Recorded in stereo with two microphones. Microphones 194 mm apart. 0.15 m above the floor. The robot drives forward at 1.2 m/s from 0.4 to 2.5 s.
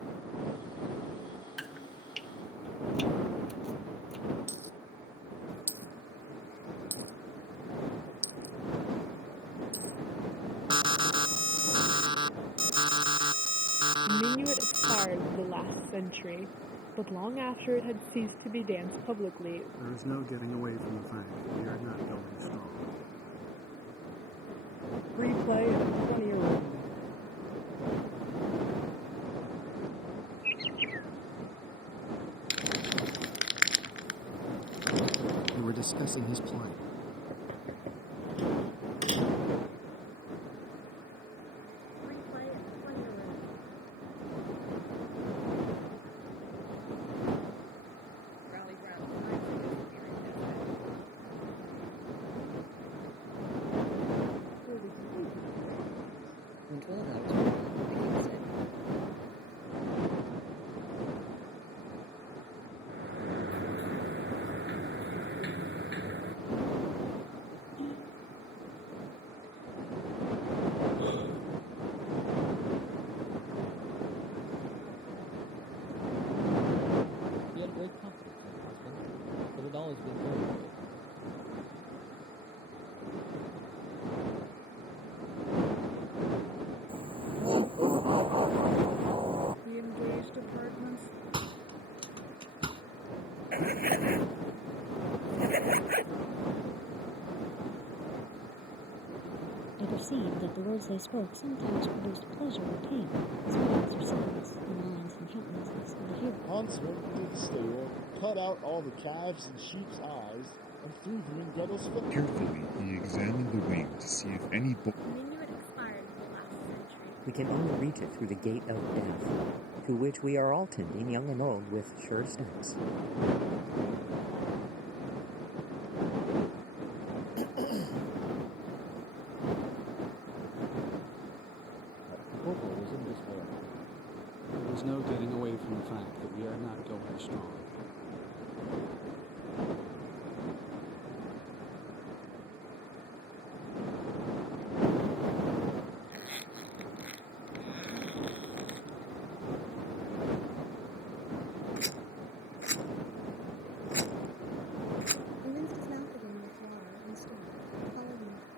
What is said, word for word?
Minuet expired in the last century, but long after it had ceased to be danced publicly. There is no getting away from the fact that we are not going strong. Free play and plenty of room. We were discussing his plight. I perceived that the words they spoke sometimes produced pleasure or pain, as well as themselves, in the minds and countenances of the hearer. Hans went into the stable, cut out all the calves and sheep's eyes, and threw them in Gretel's foot. Carefully, he examined the wing to see if any book. Minuet expired in the last century. We can only reach it through the gate of death, to which we are all tending, young and old, with sure steps. There is no getting away from the fact that we are not going strong.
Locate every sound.
1.6 s chopping: centre (ahead or behind)
4.5 s a dropped coin: 10° right (ahead or behind)
10.7 s an alarm: 25° right (ahead or behind)
14.1 s a woman speaking: 10° right (ahead or behind)
19.8 s a man speaking: 15° left (ahead or behind)
25.2 s a woman speaking: 45° left (ahead or behind)
30.4 s a bird: 60° left (ahead or behind)
32.5 s crumpling: 70° left (ahead or behind)
35.6 s a man speaking: 25° left (ahead or behind)
37.3 s knocking: 40° right (ahead or behind)
42.1 s a woman speaking: 80° left
48.5 s a woman speaking: 55° right (ahead or behind)
54.7 s a woman speaking: 40° left (ahead or behind)
56.7 s a man speaking: 65° right (ahead or behind)
62.9 s a sliding door: 70° right (ahead or behind)
67.8 s hammering: 30° left (ahead or behind)
71.0 s breathing: 75° right (ahead or behind)
77.5 s a man speaking: 25° right (ahead or behind)
86.9 s laughter: 30° right (ahead or behind)
89.7 s a woman speaking: 75° right (ahead or behind)
91.3 s a door slam: 30° right (ahead or behind)
93.5 s a zipper: 50° right (ahead or behind)
99.8 s a woman speaking: 30° left (ahead or behind)
106.5 s a man speaking: 25° left (ahead or behind)
112.1 s a man speaking: 55° left (ahead or behind)
115.0 s a woman speaking: 75° left (ahead or behind)
117.3 s a man speaking: 45° right (ahead or behind)
127.4 s throat clearing: 50° left (ahead or behind)
132.1 s a man speaking: 25° left (ahead or behind)
134.6 s a man speaking: centre (ahead or behind)
139.4 s a whoosh: 60° left (ahead or behind)
146.1 s a squeak: 5° right (ahead or behind)
151.8 s a rattle: 75° left (ahead or behind)
155.4 s a woman speaking: 55° right (ahead or behind)